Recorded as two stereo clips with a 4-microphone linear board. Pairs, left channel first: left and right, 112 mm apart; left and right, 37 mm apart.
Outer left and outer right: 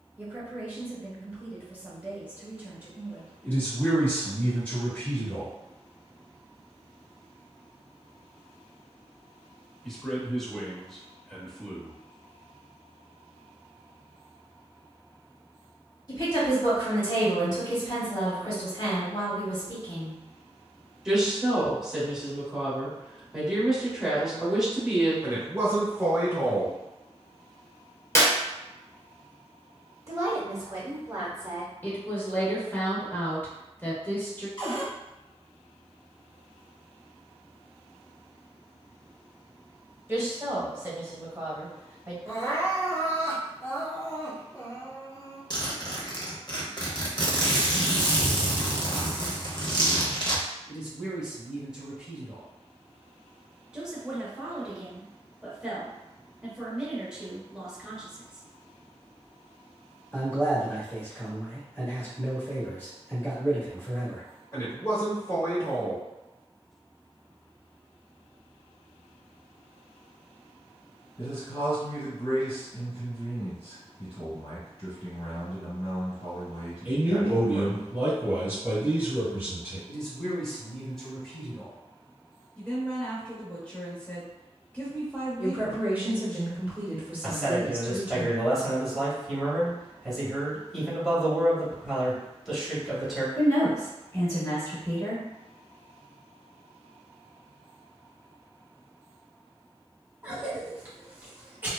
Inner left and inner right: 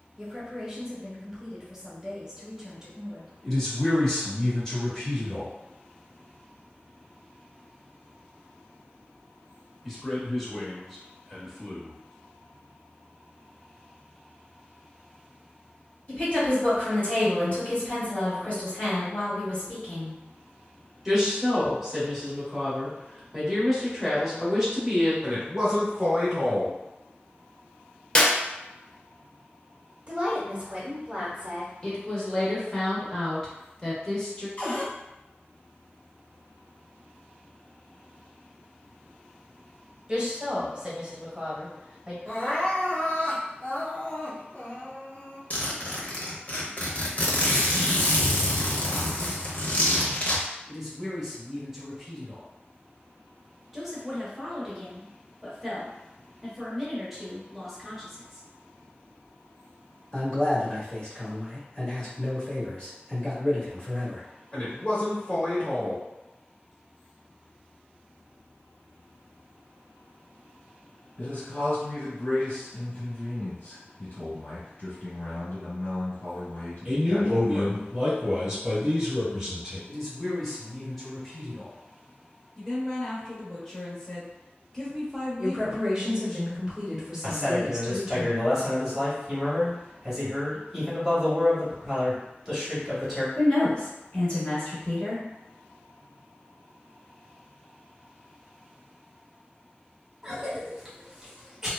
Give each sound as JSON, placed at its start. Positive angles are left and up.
{"t": 0.2, "sound": "a woman speaking", "side_deg": -15, "distance_m": 1.1}
{"t": 3.4, "sound": "a man speaking", "side_deg": 15, "distance_m": 1.5}
{"t": 9.8, "sound": "a man speaking", "side_deg": 5, "distance_m": 0.8}
{"t": 16.1, "sound": "a woman speaking", "side_deg": 40, "distance_m": 1.8}
{"t": 21.1, "sound": "a woman speaking", "side_deg": -5, "distance_m": 1.2}
{"t": 25.2, "sound": "a man speaking", "side_deg": -20, "distance_m": 1.1}
{"t": 28.1, "sound": "a clap", "side_deg": 25, "distance_m": 0.6}
{"t": 30.1, "sound": "a woman speaking", "side_deg": -30, "distance_m": 0.9}
{"t": 31.8, "sound": "a woman speaking", "side_deg": 15, "distance_m": 0.8}
{"t": 34.6, "sound": "a cupboard door", "side_deg": 40, "distance_m": 0.8}
{"t": 40.1, "sound": "a woman speaking", "side_deg": -20, "distance_m": 1.2}
{"t": 42.2, "sound": "crying", "side_deg": 30, "distance_m": 1.1}
{"t": 45.5, "sound": "a zipper", "side_deg": 40, "distance_m": 0.6}
{"t": 50.7, "sound": "a man speaking", "side_deg": -10, "distance_m": 1.4}
{"t": 53.7, "sound": "a woman speaking", "side_deg": -5, "distance_m": 0.9}
{"t": 60.1, "sound": "a man speaking", "side_deg": 20, "distance_m": 1.4}
{"t": 64.5, "sound": "a man speaking", "side_deg": 30, "distance_m": 1.2}
{"t": 71.2, "sound": "a man speaking", "side_deg": 45, "distance_m": 1.7}
{"t": 76.8, "sound": "a man speaking", "side_deg": -20, "distance_m": 1.5}
{"t": 79.9, "sound": "a man speaking", "side_deg": 5, "distance_m": 1.2}
{"t": 82.6, "sound": "a woman speaking", "side_deg": 10, "distance_m": 0.9}
{"t": 85.4, "sound": "a woman speaking", "side_deg": -15, "distance_m": 1.0}
{"t": 87.2, "sound": "a man speaking", "side_deg": 0, "distance_m": 1.2}
{"t": 93.4, "sound": "a woman speaking", "side_deg": 25, "distance_m": 0.8}
{"t": 100.2, "sound": "a cough", "side_deg": -15, "distance_m": 0.9}